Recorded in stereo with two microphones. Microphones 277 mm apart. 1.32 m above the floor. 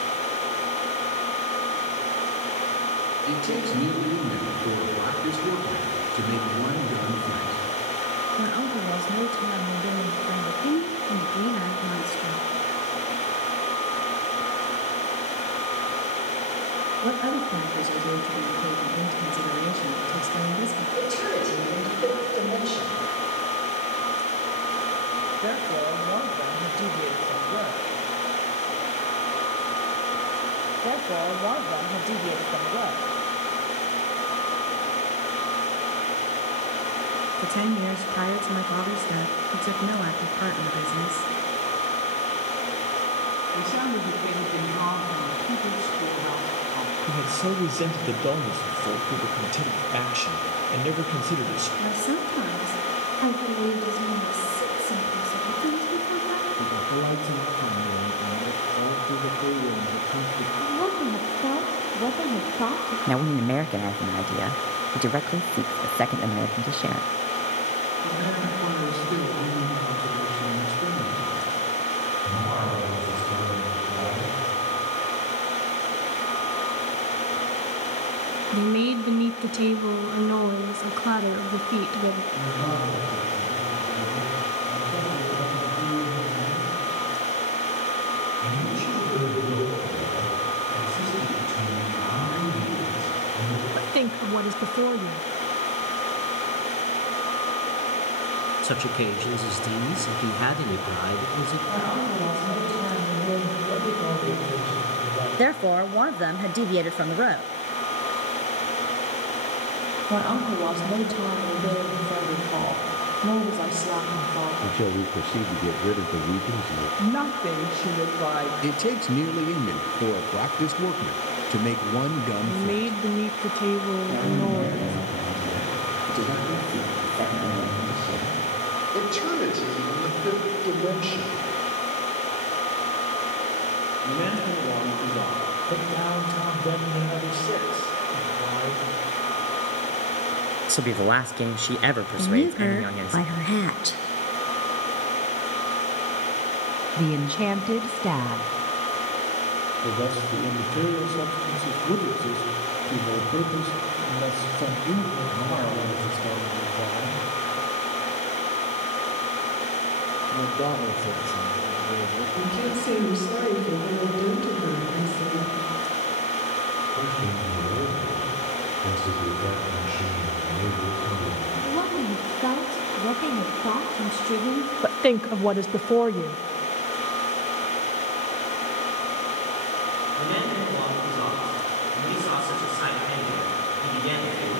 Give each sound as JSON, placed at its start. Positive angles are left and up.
{"t": 3.3, "sound": "a man speaking", "side_deg": -60, "distance_m": 3.5}
{"t": 8.4, "sound": "a woman speaking", "side_deg": -40, "distance_m": 2.0}
{"t": 10.6, "sound": "a woman speaking", "side_deg": 55, "distance_m": 0.8}
{"t": 17.0, "sound": "a woman speaking", "side_deg": -45, "distance_m": 2.0}
{"t": 20.9, "sound": "a woman speaking", "side_deg": 0, "distance_m": 6.0}
{"t": 25.4, "sound": "a woman speaking", "side_deg": -35, "distance_m": 1.8}
{"t": 30.8, "sound": "a woman speaking", "side_deg": -25, "distance_m": 1.3}
{"t": 37.4, "sound": "a woman speaking", "side_deg": -55, "distance_m": 1.5}
{"t": 43.5, "sound": "a woman speaking", "side_deg": 80, "distance_m": 1.8}
{"t": 47.1, "sound": "a man speaking", "side_deg": -25, "distance_m": 1.5}
{"t": 51.8, "sound": "a woman speaking", "side_deg": 55, "distance_m": 2.5}
{"t": 56.6, "sound": "a man speaking", "side_deg": 80, "distance_m": 1.2}
{"t": 60.6, "sound": "a woman speaking", "side_deg": 15, "distance_m": 1.8}
{"t": 63.1, "sound": "a man speaking", "side_deg": -5, "distance_m": 0.5}
{"t": 68.0, "sound": "a man speaking", "side_deg": -70, "distance_m": 3.5}
{"t": 72.2, "sound": "a man speaking", "side_deg": -30, "distance_m": 7.5}
{"t": 78.5, "sound": "a woman speaking", "side_deg": -70, "distance_m": 0.9}
{"t": 82.3, "sound": "a man speaking", "side_deg": 5, "distance_m": 9.5}
{"t": 88.4, "sound": "a man speaking", "side_deg": -85, "distance_m": 8.0}
{"t": 93.8, "sound": "a woman speaking", "side_deg": -70, "distance_m": 0.5}
{"t": 98.6, "sound": "a man speaking", "side_deg": 70, "distance_m": 1.2}
{"t": 101.7, "sound": "a woman speaking", "side_deg": -10, "distance_m": 8.5}
{"t": 103.7, "sound": "a man speaking", "side_deg": 5, "distance_m": 6.5}
{"t": 105.4, "sound": "a woman speaking", "side_deg": -45, "distance_m": 0.5}
{"t": 110.1, "sound": "a woman speaking", "side_deg": -20, "distance_m": 3.5}
{"t": 114.6, "sound": "a man speaking", "side_deg": 40, "distance_m": 0.8}
{"t": 117.0, "sound": "a woman speaking", "side_deg": -5, "distance_m": 1.5}
{"t": 118.6, "sound": "a man speaking", "side_deg": 30, "distance_m": 0.8}
{"t": 122.4, "sound": "a woman speaking", "side_deg": 5, "distance_m": 0.7}
{"t": 124.1, "sound": "a man speaking", "side_deg": -30, "distance_m": 4.0}
{"t": 128.9, "sound": "a woman speaking", "side_deg": -5, "distance_m": 5.0}
{"t": 134.1, "sound": "a man speaking", "side_deg": 30, "distance_m": 3.0}
{"t": 135.7, "sound": "a man speaking", "side_deg": 20, "distance_m": 4.0}
{"t": 140.7, "sound": "a man speaking", "side_deg": -45, "distance_m": 0.6}
{"t": 142.2, "sound": "a woman speaking", "side_deg": 40, "distance_m": 0.5}
{"t": 147.0, "sound": "a woman speaking", "side_deg": -5, "distance_m": 0.5}
{"t": 149.8, "sound": "a man speaking", "side_deg": 25, "distance_m": 2.0}
{"t": 155.3, "sound": "a man speaking", "side_deg": 30, "distance_m": 2.5}
{"t": 160.3, "sound": "a man speaking", "side_deg": 20, "distance_m": 2.0}
{"t": 162.4, "sound": "a woman speaking", "side_deg": 30, "distance_m": 5.0}
{"t": 167.0, "sound": "a man speaking", "side_deg": -25, "distance_m": 4.0}
{"t": 171.6, "sound": "a woman speaking", "side_deg": 25, "distance_m": 2.0}
{"t": 174.8, "sound": "a woman speaking", "side_deg": 5, "distance_m": 0.7}
{"t": 180.2, "sound": "a man speaking", "side_deg": -55, "distance_m": 6.5}